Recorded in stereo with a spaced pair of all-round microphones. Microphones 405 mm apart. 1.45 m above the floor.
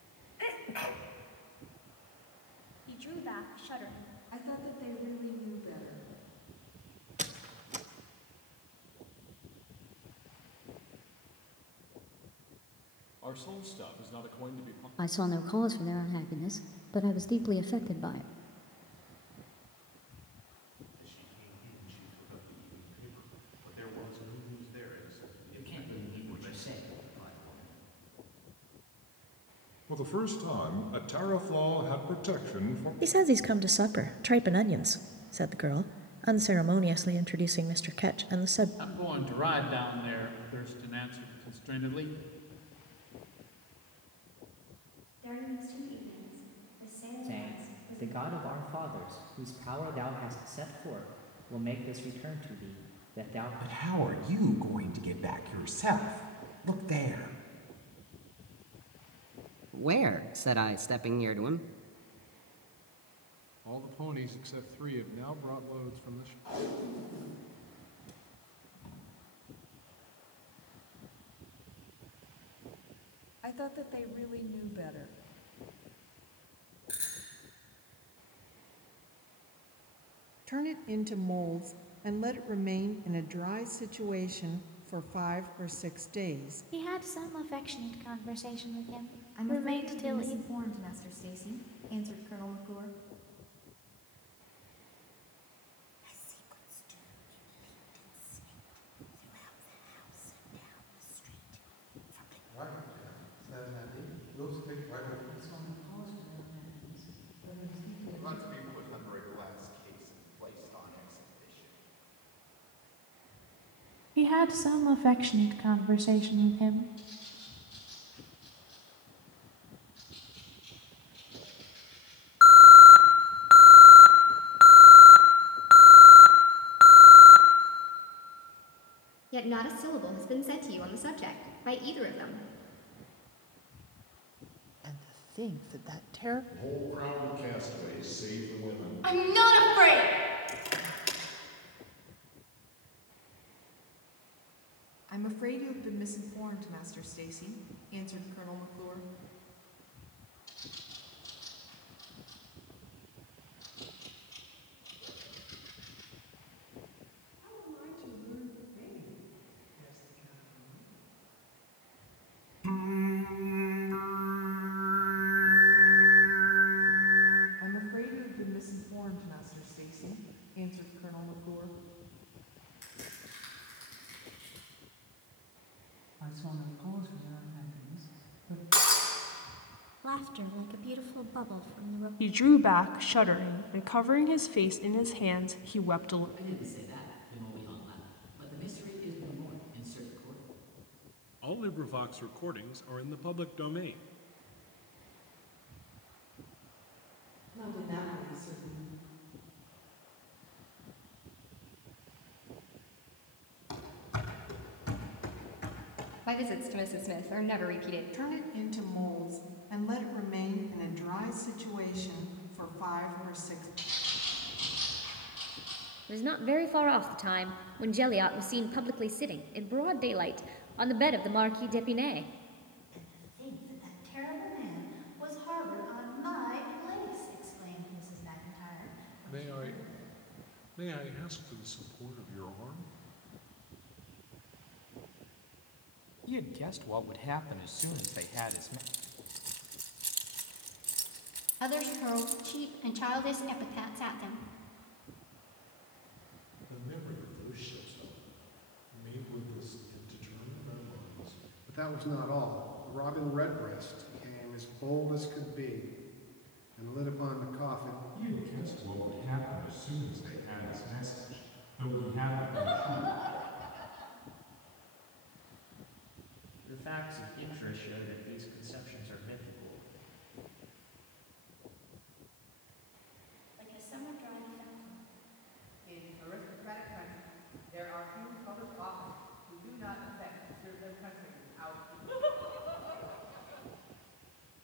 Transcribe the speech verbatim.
He drew back, shuddering. I thought that they really knew better. Our soul stuff is not going to be... I saw no cause for their unhappiness, but I was deeply affected by it. But there was no news there. You can't believe what you say, For the first time, a Taraflaw had protection for... He says he's come to supper. Tripe and onions, said the girl, unceremoniously introducing Mister Ketch and the sub... I'm going to ride down there, Thurston answered constrainedly. During these two evenings, the same saying, the God of our fathers, whose power thou hast set forth, will make this return to thee, that thou... But how are you going to get back yourself? Look there. Where? Said I, stepping near to him. All the ponies except three have now brought loads from the shop. I thought that they really knew better. Turn it into molds and let it remain in a dry situation for five or six days. He had some affectionate conversation with him. I'm remained till he informed, Master Stacy, answered Colonel McClure. A secret stir wind leaped and snicked throughout the house and down the street. From right there, said Natty. We'll stick right over this one. Let's be put under a glass case and placed on exhibition. He had some affectionate conversation with him. Yet not a syllable has been said to you on the subject, by either of them. And to think that that terror... The whole crowd of castaways save the women. I'm not afraid! I'm afraid you have been misinformed, Master Stacy, answered Colonel McClure. Laughter like a beautiful bubble from the rope. He drew back, shuddering, and covering his face in his hands, he wept a little. I didn't say that, but the mystery is no more. Insert record. All LibriVox recordings are in the public domain. Not in that way, certainly. My visits to Missus Smith are never repeated. Turn it into molds and let it remain in a dry situation for five or six. It was not very far off the time when Jelliot was seen publicly sitting, in broad daylight, on the bed of the Marquis d'Epinay. And to think that that terrible man was harbored on my place, exclaimed Missus McIntyre. May I, may I ask for the support of your arm? He had guessed what would happen as soon as they had his man. Others hurled cheap and childish epithets at them. The memory of those ships, made with this indeterminate memories. But that was not all. Robin Redbreast came as bold as could be and lit upon the coffin. He had guessed what would happen as soon as they had his message, though he hadn't been sure. The facts of interest show that these conceptions are mythical. Like a summer dry fountain. In aristocratic countries, there are few public officers who do not affect to serve their country without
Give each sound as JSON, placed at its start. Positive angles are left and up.
{"t": 0.4, "sound": "a sneeze", "side_deg": 80, "distance_m": 1.8}
{"t": 2.9, "sound": "a woman speaking", "side_deg": 75, "distance_m": 2.0}
{"t": 4.3, "sound": "a woman speaking", "side_deg": 50, "distance_m": 3.5}
{"t": 7.2, "sound": "a squeak", "side_deg": -15, "distance_m": 0.9}
{"t": 13.2, "sound": "a man speaking", "side_deg": 15, "distance_m": 1.8}
{"t": 15.0, "sound": "a woman speaking", "side_deg": 10, "distance_m": 0.9}
{"t": 21.0, "sound": "a man speaking", "side_deg": 80, "distance_m": 4.5}
{"t": 25.6, "sound": "a man speaking", "side_deg": 65, "distance_m": 5.5}
{"t": 29.9, "sound": "a man speaking", "side_deg": 35, "distance_m": 1.9}
{"t": 33.0, "sound": "a woman speaking", "side_deg": -25, "distance_m": 0.5}
{"t": 38.8, "sound": "a man speaking", "side_deg": 70, "distance_m": 2.0}
{"t": 45.2, "sound": "a woman speaking", "side_deg": 80, "distance_m": 5.0}
{"t": 47.2, "sound": "a man speaking", "side_deg": -15, "distance_m": 1.6}
{"t": 53.6, "sound": "a woman speaking", "side_deg": -85, "distance_m": 1.2}
{"t": 59.7, "sound": "a man speaking", "side_deg": -45, "distance_m": 0.5}
{"t": 63.6, "sound": "a man speaking", "side_deg": -55, "distance_m": 0.9}
{"t": 66.5, "sound": "tape being pulled", "side_deg": 75, "distance_m": 2.5}
{"t": 73.4, "sound": "a woman speaking", "side_deg": 75, "distance_m": 1.1}
{"t": 76.9, "sound": "a bicycle bell", "side_deg": 85, "distance_m": 6.5}
{"t": 80.5, "sound": "a woman speaking", "side_deg": -20, "distance_m": 0.6}
{"t": 86.7, "sound": "a woman speaking", "side_deg": 0, "distance_m": 1.5}
{"t": 89.3, "sound": "a woman speaking", "side_deg": 5, "distance_m": 2.0}
{"t": 96.0, "sound": "whispering", "side_deg": 55, "distance_m": 1.4}
{"t": 102.5, "sound": "a man speaking", "side_deg": 10, "distance_m": 8.0}
{"t": 105.3, "sound": "a woman speaking", "side_deg": 70, "distance_m": 4.5}
{"t": 108.1, "sound": "a man speaking", "side_deg": 70, "distance_m": 6.0}
{"t": 114.2, "sound": "a woman speaking", "side_deg": -65, "distance_m": 0.6}
{"t": 117.0, "sound": "a bird", "side_deg": 70, "distance_m": 9.5}
{"t": 122.4, "sound": "an alarm", "side_deg": 0, "distance_m": 1.8}
{"t": 129.3, "sound": "a woman speaking", "side_deg": 30, "distance_m": 2.0}
{"t": 134.8, "sound": "a woman speaking", "side_deg": -10, "distance_m": 0.7}
{"t": 136.5, "sound": "a man speaking", "side_deg": 25, "distance_m": 7.5}
{"t": 139.0, "sound": "a shout", "side_deg": -45, "distance_m": 4.0}
{"t": 140.5, "sound": "crushing", "side_deg": 40, "distance_m": 4.5}
{"t": 145.1, "sound": "a woman speaking", "side_deg": 55, "distance_m": 1.9}
{"t": 150.5, "sound": "a bird", "side_deg": 10, "distance_m": 3.0}
{"t": 157.4, "sound": "a woman speaking", "side_deg": 50, "distance_m": 7.0}
{"t": 162.6, "sound": "singing", "side_deg": -40, "distance_m": 1.6}
{"t": 167.6, "sound": "a woman speaking", "side_deg": 80, "distance_m": 1.7}
{"t": 172.8, "sound": "a crack", "side_deg": 60, "distance_m": 7.0}
{"t": 176.2, "sound": "a woman speaking", "side_deg": -70, "distance_m": 1.8}
{"t": 178.7, "sound": "breaking glass", "side_deg": 30, "distance_m": 5.0}
{"t": 180.0, "sound": "a woman speaking", "side_deg": -35, "distance_m": 1.1}
{"t": 182.2, "sound": "a woman speaking", "side_deg": 55, "distance_m": 0.7}
{"t": 186.4, "sound": "a man speaking", "side_deg": -45, "distance_m": 5.5}
{"t": 191.4, "sound": "a man speaking", "side_deg": 40, "distance_m": 0.8}
{"t": 197.5, "sound": "a woman speaking", "side_deg": -10, "distance_m": 5.5}
{"t": 203.7, "sound": "running footsteps", "side_deg": 50, "distance_m": 2.5}
{"t": 206.3, "sound": "a woman speaking", "side_deg": 70, "distance_m": 2.0}
{"t": 208.1, "sound": "a woman speaking", "side_deg": 55, "distance_m": 2.5}
{"t": 213.8, "sound": "a bird", "side_deg": 55, "distance_m": 7.0}
{"t": 216.1, "sound": "a woman speaking", "side_deg": -20, "distance_m": 0.7}
{"t": 222.9, "sound": "a woman speaking", "side_deg": 75, "distance_m": 7.0}
{"t": 229.3, "sound": "a man speaking", "side_deg": 0, "distance_m": 2.0}
{"t": 236.3, "sound": "a man speaking", "side_deg": 60, "distance_m": 0.9}
{"t": 237.8, "sound": "keys jangling", "side_deg": -65, "distance_m": 1.1}
{"t": 241.6, "sound": "a woman speaking", "side_deg": 85, "distance_m": 1.9}
{"t": 246.7, "sound": "a man speaking", "side_deg": 85, "distance_m": 5.5}
{"t": 251.7, "sound": "a man speaking", "side_deg": 30, "distance_m": 3.0}
{"t": 258.1, "sound": "a man speaking", "side_deg": -30, "distance_m": 10.0}
{"t": 262.5, "sound": "laughter", "side_deg": 65, "distance_m": 3.5}
{"t": 266.7, "sound": "a man speaking", "side_deg": 80, "distance_m": 2.5}
{"t": 273.6, "sound": "a woman speaking", "side_deg": 85, "distance_m": 8.0}
{"t": 275.9, "sound": "a man speaking", "side_deg": -5, "distance_m": 9.5}
{"t": 282.1, "sound": "laughter", "side_deg": 25, "distance_m": 3.0}